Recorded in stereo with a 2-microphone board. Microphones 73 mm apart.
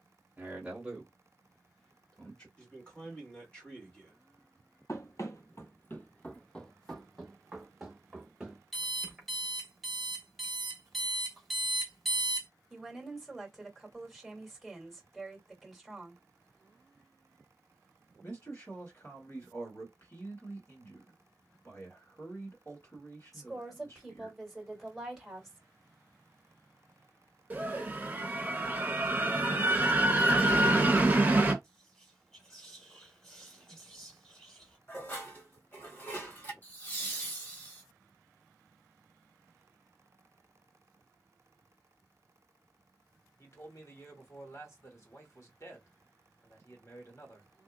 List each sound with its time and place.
0.4 s a man speaking: 20° right (ahead or behind), 1.3 m; by 2.5 s 20° left (ahead or behind), 1.3 m
2.6 s a man speaking: 15° left (ahead or behind), 1.7 m
4.9 s running footsteps: 50° left (ahead or behind), 0.7 m; by 8.6 s 10° right (ahead or behind), 1.8 m
8.7 s an alarm clock: centre (ahead or behind), 1.1 m
12.7 s a woman speaking: centre (ahead or behind), 1.9 m
18.2 s a man speaking: 35° left (ahead or behind), 1.9 m
23.3 s a woman speaking: centre (ahead or behind), 2.0 m
27.5 s a scream: 20° right (ahead or behind), 1.6 m
31.6 s whispering: 15° left (ahead or behind), 1.1 m
34.9 s dishes clattering: 25° left (ahead or behind), 1.7 m
36.6 s laughter: 25° left (ahead or behind), 0.7 m
43.4 s a man speaking: 40° left (ahead or behind), 1.1 m